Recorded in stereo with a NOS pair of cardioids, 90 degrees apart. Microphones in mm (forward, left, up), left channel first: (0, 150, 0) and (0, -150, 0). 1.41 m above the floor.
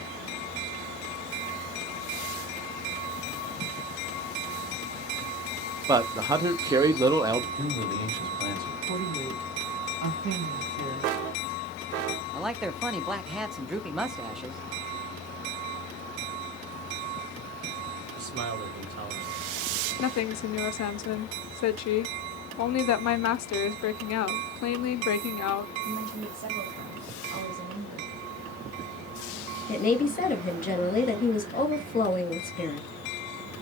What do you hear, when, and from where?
5.9 s a man speaking: 10° right, 0.6 m
7.5 s a man speaking: 15° right, 1.3 m
8.9 s a woman speaking: 55° right, 1.7 m
12.3 s a man speaking: straight ahead, 0.5 m
18.2 s a man speaking: 45° right, 1.5 m
20.0 s a woman speaking: 60° left, 0.5 m
25.9 s a woman speaking: 70° right, 2.0 m
29.7 s a woman speaking: 25° left, 1.1 m